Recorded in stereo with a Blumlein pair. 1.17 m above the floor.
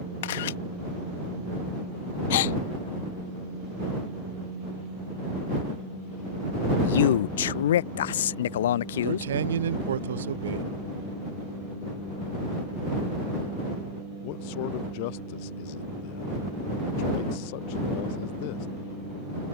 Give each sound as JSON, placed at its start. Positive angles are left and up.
{"t": 0.2, "sound": "a camera shutter", "azimuth_deg": 55}
{"t": 2.3, "sound": "a gasp", "azimuth_deg": 55}
{"t": 6.8, "sound": "a man speaking", "azimuth_deg": 60}
{"t": 9.0, "sound": "a man speaking", "azimuth_deg": -65}
{"t": 14.2, "sound": "a man speaking", "azimuth_deg": 45}